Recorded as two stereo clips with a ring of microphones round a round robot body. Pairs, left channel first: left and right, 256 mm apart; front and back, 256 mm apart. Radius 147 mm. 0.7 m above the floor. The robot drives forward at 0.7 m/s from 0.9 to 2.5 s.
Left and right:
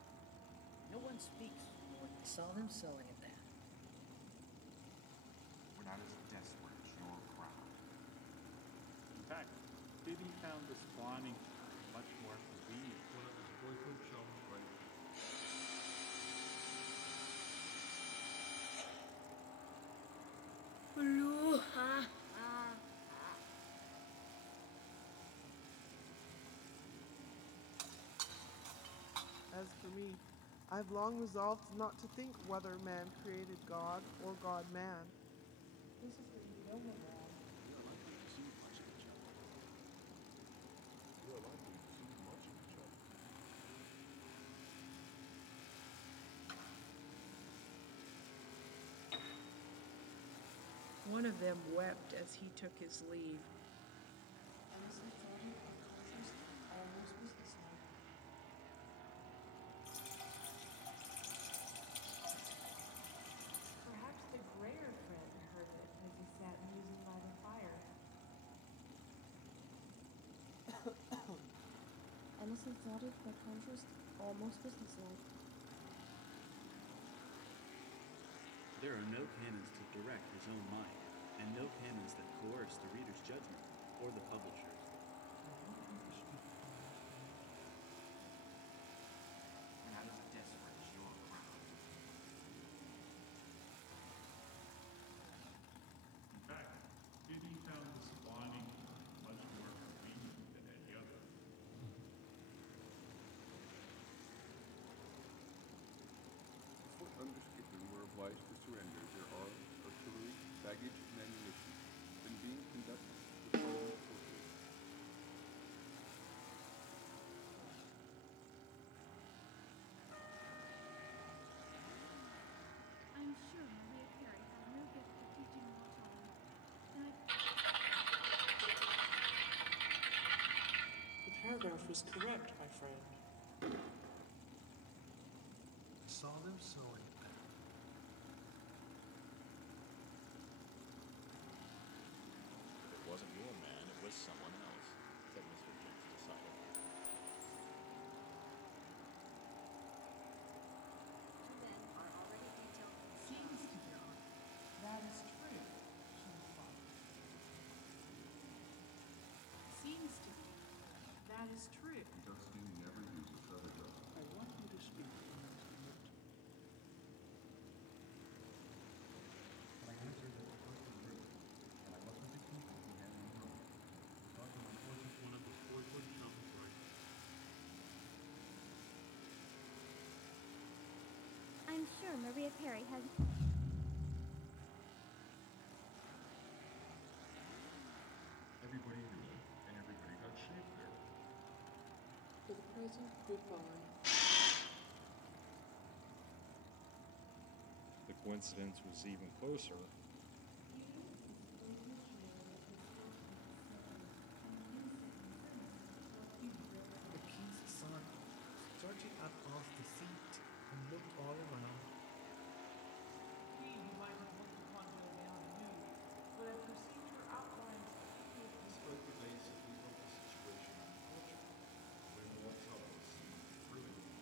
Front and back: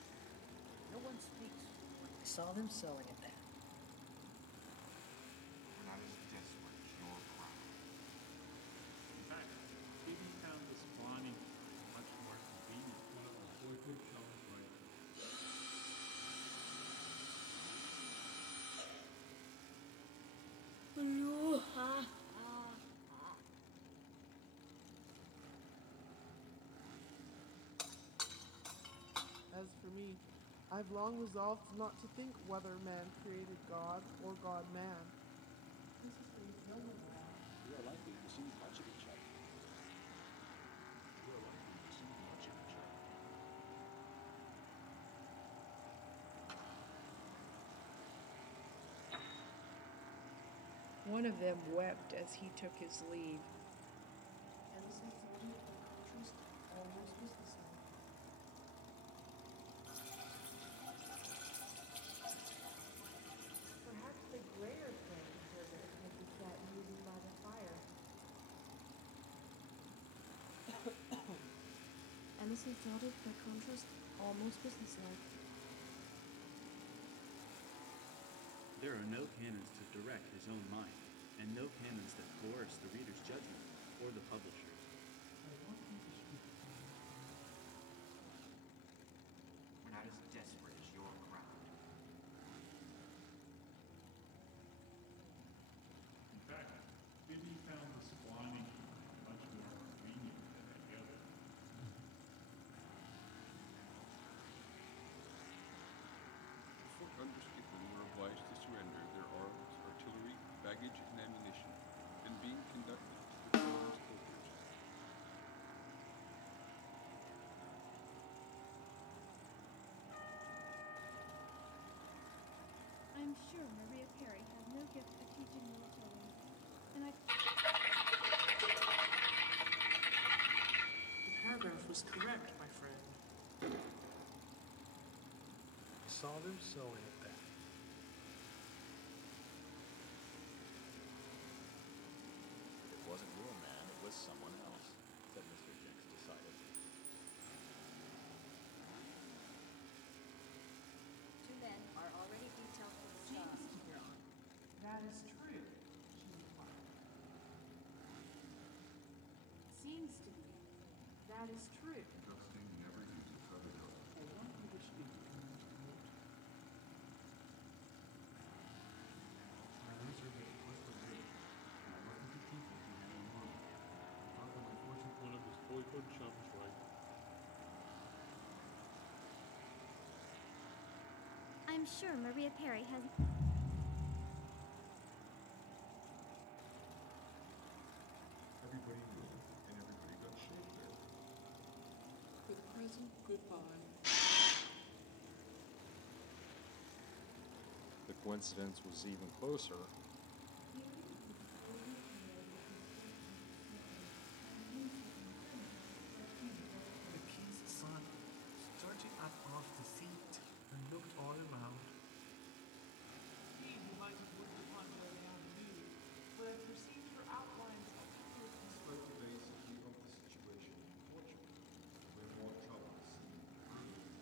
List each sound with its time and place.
0.9 s a man speaking: 105° left, 0.8 m; by 2.1 s 155° left, 1.2 m
2.2 s a man speaking: 40° right, 1.6 m; by 3.4 s 45° right, 1.5 m
5.8 s a man speaking: 170° left, 4.5 m
9.1 s a man speaking: 170° right, 1.9 m
13.1 s a man speaking: 110° left, 7.5 m
15.1 s a drill: 105° left, 8 m
21.0 s laughter: 120° left, 0.8 m
27.8 s breaking glass: 90° right, 2.5 m
29.5 s a woman speaking: 145° left, 0.6 m
36.0 s a woman speaking: 155° left, 4.5 m
37.6 s a man speaking: 60° right, 2 m
41.2 s a man speaking: 10° right, 2 m
46.5 s a clap: 130° left, 8.5 m
49.1 s a piano: 105° left, 5 m
51.0 s a woman speaking: 125° right, 0.9 m
54.7 s a woman speaking: 60° left, 5 m
59.9 s dripping: 95° left, 6.5 m
63.9 s a woman speaking: 95° left, 2.5 m
70.7 s a cough: 35° left, 0.8 m
72.4 s a woman speaking: 20° right, 0.9 m
78.8 s a man speaking: 135° right, 1.6 m
85.4 s a man speaking: 105° left, 6.5 m
89.8 s a man speaking: 45° left, 7 m
96.3 s a man speaking: 75° left, 9.5 m
101.7 s a whoosh: 55° left, 3.5 m
106.8 s a man speaking: 10° right, 1.4 m
113.5 s a snare drum: 25° right, 0.8 m
120.1 s a trumpet: 40° left, 3.5 m
123.1 s a woman speaking: 60° right, 1.5 m
127.3 s typing on a keyboard: 75° right, 1.7 m
131.3 s a woman speaking: 150° right, 3 m
133.6 s an explosion: 135° right, 1.1 m
136.0 s a man speaking: 85° right, 2 m
142.8 s a man speaking: 50° left, 0.9 m
146.7 s a clink: 125° left, 1.7 m
151.4 s a woman speaking: 45° right, 2.5 m
153.2 s a woman speaking: 160° left, 5.5 m
159.7 s a woman speaking: 100° left, 2.5 m
162.1 s a man speaking: 155° left, 6.5 m
164.2 s a man speaking: 125° left, 2 m
169.8 s a man speaking: 5° left, 3.5 m
175.2 s a man speaking: 65° right, 1.9 m
181.7 s a woman speaking: 10° right, 0.6 m
183.2 s a thud: 20° right, 0.6 m
188.6 s a man speaking: 175° left, 5.5 m
192.5 s a woman speaking: 15° left, 2 m
194.0 s a camera shutter: 45° left, 1.3 m
198.1 s a man speaking: 60° right, 1.1 m
200.7 s a woman speaking: 90° left, 9.5 m
207.1 s a man speaking: 30° left, 2.5 m
213.6 s a woman speaking: 35° left, 4.5 m
218.6 s a man speaking: 140° left, 9 m